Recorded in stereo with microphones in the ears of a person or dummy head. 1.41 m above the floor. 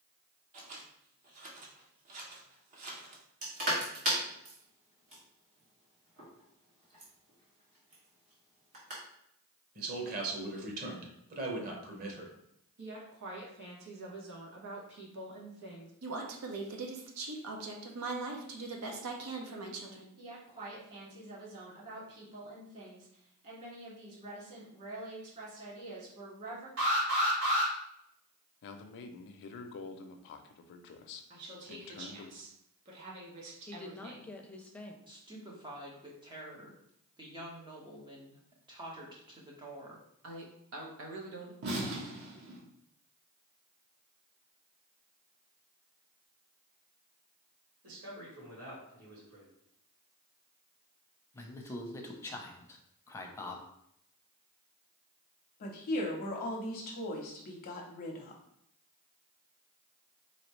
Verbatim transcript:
Miss Oldcastle would have returned, but I would not permit her. He had quiet fancies of his own about people and things. You ought to believe that it is the chief object of my life to do the best I can for my children. He had quiet fancies of his own about people and things, and many of these reticent, rarely expressed ideas were rever- Now the maiden hid her gold in the pocket of her dress. I shall take the chance, but having risked He everything. Did not get his fame. Stupefied with terror, the young nobleman tottered to the door. I, I, I really don't... Discovery from without that he was afraid of. My little, little child, cried Bob. But here were all these toys to be got rid of.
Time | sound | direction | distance
0.5 | scissors | 35° right (ahead or behind) | 0.8 m
3.4 | crushing | 50° right (ahead or behind) | 1.4 m
9.8 | a man speaking | 40° right (ahead or behind) | 1.3 m
12.8 | a woman speaking | 65° right (ahead or behind) | 1.2 m
16.0 | a woman speaking | 80° right | 0.9 m
20.2 | a woman speaking | 35° right (ahead or behind) | 2.5 m
26.8 | an alarm | 55° right (ahead or behind) | 1.4 m
28.6 | a man speaking | 65° left (ahead or behind) | 0.6 m
31.3 | a woman speaking | 30° right (ahead or behind) | 1.9 m
33.7 | a woman speaking | 15° left (ahead or behind) | 0.5 m
35.1 | a woman speaking | 30° right (ahead or behind) | 0.8 m
40.2 | a man speaking | 65° right (ahead or behind) | 0.7 m
41.6 | an explosion | 55° right (ahead or behind) | 1.1 m
47.8 | a man speaking | 85° right | 2.5 m
51.3 | a man speaking | 20° left (ahead or behind) | 0.6 m
55.6 | a woman speaking | 40° left (ahead or behind) | 0.7 m